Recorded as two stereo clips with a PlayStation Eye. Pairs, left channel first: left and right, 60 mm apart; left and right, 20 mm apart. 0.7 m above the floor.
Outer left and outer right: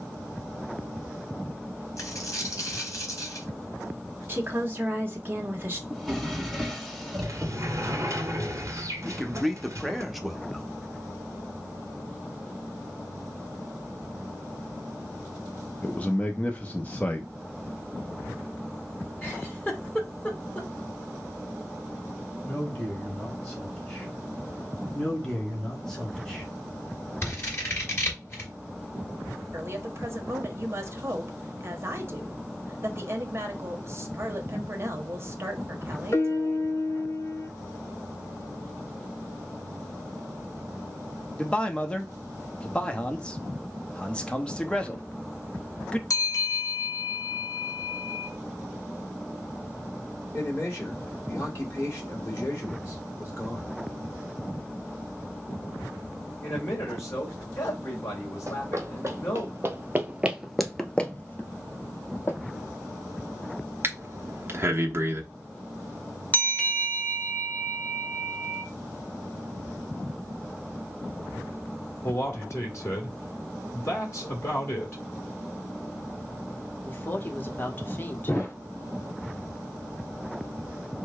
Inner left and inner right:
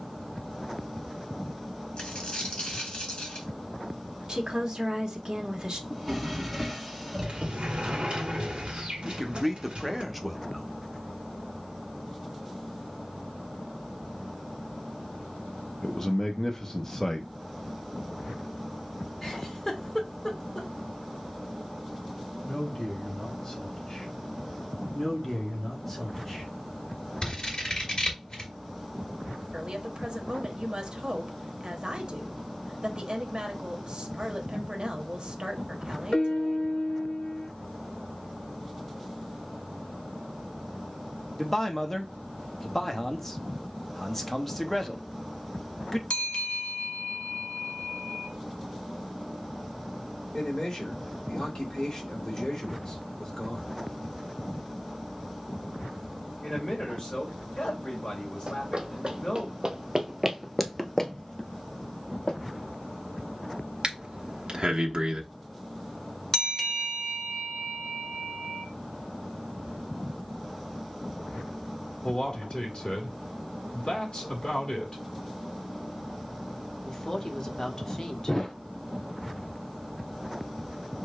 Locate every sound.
2.0 s a dropped coin: 65° left (ahead or behind), 2.5 m
4.3 s a woman speaking: 35° right (ahead or behind), 1.4 m
5.9 s a drawer: centre (ahead or behind), 1.4 m
7.2 s a sliding door: 55° right (ahead or behind), 1.6 m
9.1 s a man speaking: centre (ahead or behind), 0.7 m
15.8 s a man speaking: 25° left (ahead or behind), 0.6 m
19.2 s a giggle: 25° left (ahead or behind), 1.6 m
22.4 s a man speaking: 35° left (ahead or behind), 2.5 m
24.9 s a man speaking: 10° left (ahead or behind), 1.6 m
27.2 s scissors: 45° left (ahead or behind), 2.5 m
29.5 s a woman speaking: 45° right (ahead or behind), 1.0 m
36.1 s a piano: 50° left (ahead or behind), 0.8 m
41.4 s a man speaking: 15° left (ahead or behind), 0.8 m
46.1 s a bell: 65° left (ahead or behind), 1.2 m
50.3 s a man speaking: 40° left (ahead or behind), 2.5 m
56.4 s a man speaking: 50° left (ahead or behind), 2.5 m
58.5 s running footsteps: 50° right (ahead or behind), 1.6 m; by 62.4 s 45° left (ahead or behind), 1.5 m
63.8 s breathing: 40° right (ahead or behind), 1.0 m
66.3 s a bell: 25° left (ahead or behind), 0.9 m
72.0 s a man speaking: 50° left (ahead or behind), 2 m
76.8 s a woman speaking: 35° left (ahead or behind), 1.0 m
78.3 s a thud: 50° left (ahead or behind), 2.0 m